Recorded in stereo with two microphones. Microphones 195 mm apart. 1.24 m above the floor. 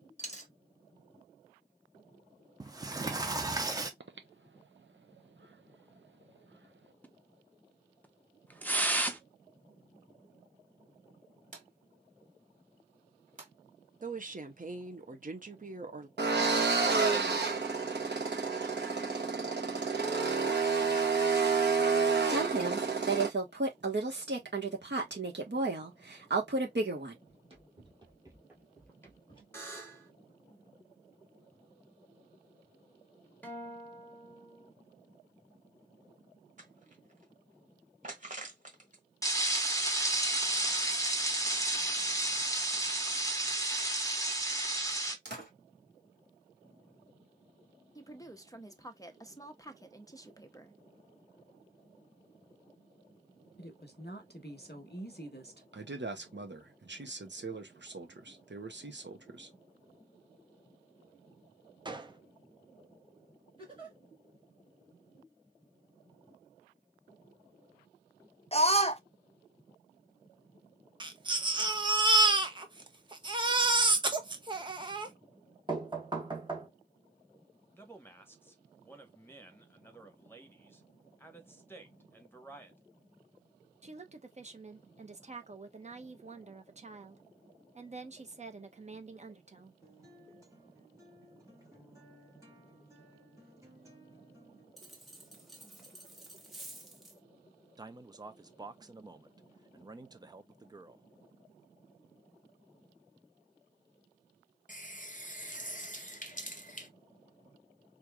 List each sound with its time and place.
0.2 s a dropped coin: 40° left (ahead or behind), 0.8 m
2.6 s a sliding door: 20° right (ahead or behind), 0.8 m
4.0 s breathing: 75° right (ahead or behind), 0.7 m
7.0 s a splash: 10° left (ahead or behind), 0.5 m
11.5 s a drawer: 45° right (ahead or behind), 1.8 m
14.0 s a woman speaking: 45° right (ahead or behind), 0.9 m
16.2 s a drill: 60° right (ahead or behind), 1.1 m
22.3 s a woman speaking: 65° right (ahead or behind), 1.4 m
27.3 s running footsteps: 30° right (ahead or behind), 2.5 m; by 29.4 s 30° left (ahead or behind), 1.4 m
29.5 s a buzzer: 15° left (ahead or behind), 0.9 m
33.4 s a guitar: 10° left (ahead or behind), 1.1 m
36.6 s crushing: 40° right (ahead or behind), 1.3 m
39.2 s frying: 15° left (ahead or behind), 1.0 m
45.2 s a door slam: 60° right (ahead or behind), 1.9 m
48.0 s a woman speaking: 15° left (ahead or behind), 0.7 m
53.6 s a woman speaking: 55° left (ahead or behind), 1.1 m
55.7 s a man speaking: 65° right (ahead or behind), 0.9 m
61.9 s a gunshot: 25° right (ahead or behind), 0.6 m
63.6 s a giggle: 25° right (ahead or behind), 2.5 m
68.5 s a scream: 30° left (ahead or behind), 0.6 m
71.0 s a baby crying: 25° right (ahead or behind), 0.7 m
75.7 s knocking: 25° right (ahead or behind), 1.1 m
77.8 s a man speaking: 10° left (ahead or behind), 1.0 m
83.8 s a woman speaking: 35° right (ahead or behind), 0.8 m
89.8 s a guitar: 15° right (ahead or behind), 2.5 m
94.8 s a dropped coin: centre (ahead or behind), 1.0 m
97.8 s a man speaking: 20° right (ahead or behind), 0.6 m
104.7 s a running tap: 45° left (ahead or behind), 0.6 m